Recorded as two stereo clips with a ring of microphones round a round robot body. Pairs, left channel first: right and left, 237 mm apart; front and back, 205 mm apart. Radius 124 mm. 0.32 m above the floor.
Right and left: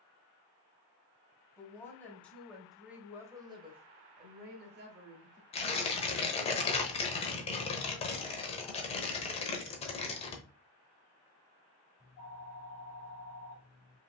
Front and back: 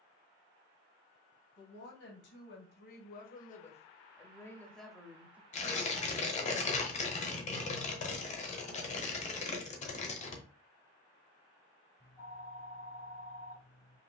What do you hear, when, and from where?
1.6 s a woman speaking: 15° right, 2 m; by 5.4 s 105° left, 1.5 m
5.5 s tearing paper: 40° right, 0.9 m
12.0 s a phone ringing: 10° left, 3 m